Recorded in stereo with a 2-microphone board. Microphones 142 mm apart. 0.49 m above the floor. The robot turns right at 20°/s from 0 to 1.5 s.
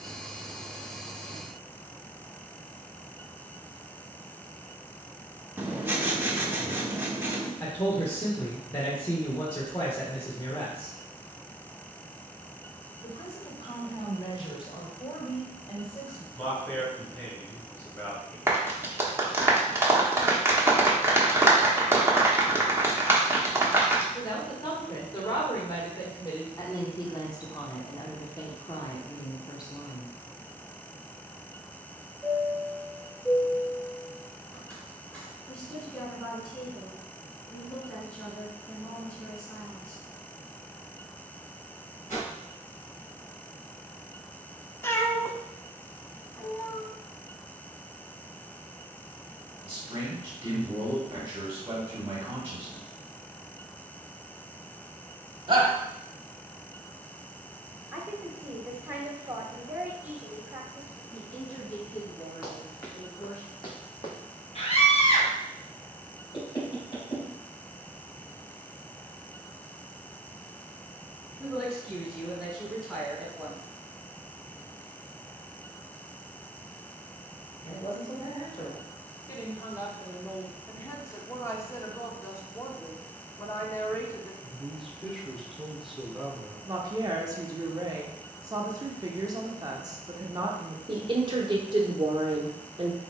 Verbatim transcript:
I told her simply that I'd seen you once or twice at Missus Murat's. The principal compound measures are four B and six B. My fair companion was about eight. Without the thumbprint, the robbery might have been committed. At length he glanced upon it and uttered a faint cry at reading the first line. We stood together by the table. We looked at each other in momentary silence. A strange, temporal picture swept through my consciousness. Ah! I can conceive this kind of thought and very easily practice it. The interdicted variable, the recursion. We will excuse you and let you retire at once. And it wasn't so bad after all. Getting hung up in an old... And hence at what I said above dost wonder, when I narrated that... Louise Fishers told Saldana... Lapierre, as he drew Ray, saw the three figures on the fence, but could not... The interdicted wine and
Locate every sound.
5.6 s writing: 15° right (ahead or behind), 0.6 m
7.6 s a man speaking: 30° left (ahead or behind), 1.0 m
13.0 s a woman speaking: 35° left (ahead or behind), 1.7 m
16.4 s a man speaking: 10° left (ahead or behind), 1.8 m
18.5 s a clap: 20° right (ahead or behind), 0.8 m
24.1 s a woman speaking: 30° left (ahead or behind), 1.7 m
26.6 s a woman speaking: 25° left (ahead or behind), 0.7 m
32.2 s a chime: 5° left (ahead or behind), 1.5 m
35.5 s a woman speaking: 15° left (ahead or behind), 2 m
42.1 s a whoosh: 55° left (ahead or behind), 2 m
44.8 s a cat meowing: 20° left (ahead or behind), 0.5 m
49.6 s a man speaking: 20° right (ahead or behind), 1.2 m
55.5 s a shout: 35° right (ahead or behind), 1.2 m
57.9 s a woman speaking: 10° right (ahead or behind), 1.1 m
61.1 s a woman speaking: 65° left (ahead or behind), 2.5 m
62.4 s running footsteps: 15° left (ahead or behind), 2.5 m; by 64.5 s 50° left (ahead or behind), 1.1 m
64.5 s a scream: 45° left (ahead or behind), 0.9 m
66.3 s knocking: 30° left (ahead or behind), 2.5 m
71.4 s a woman speaking: centre (ahead or behind), 1.7 m
77.6 s a man speaking: 45° left (ahead or behind), 1.7 m
79.3 s a woman speaking: 25° left (ahead or behind), 0.8 m
80.7 s a woman speaking: 20° left (ahead or behind), 0.7 m
84.4 s a man speaking: centre (ahead or behind), 1.0 m
86.7 s a woman speaking: 25° right (ahead or behind), 0.8 m
90.9 s a woman speaking: 35° right (ahead or behind), 0.8 m